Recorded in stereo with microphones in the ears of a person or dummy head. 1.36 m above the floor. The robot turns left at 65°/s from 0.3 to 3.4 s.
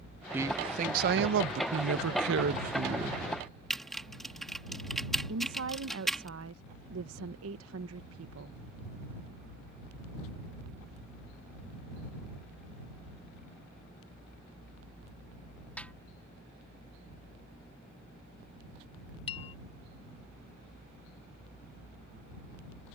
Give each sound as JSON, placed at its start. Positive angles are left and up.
{"t": 0.3, "sound": "a man speaking", "azimuth_deg": -15}
{"t": 1.7, "sound": "a woman speaking", "azimuth_deg": -75}
{"t": 3.7, "sound": "typing on a keyboard", "side_deg": -5}
{"t": 5.3, "sound": "a woman speaking", "side_deg": -85}
{"t": 15.8, "sound": "a snare drum", "side_deg": 10}
{"t": 19.3, "sound": "a bell", "side_deg": 30}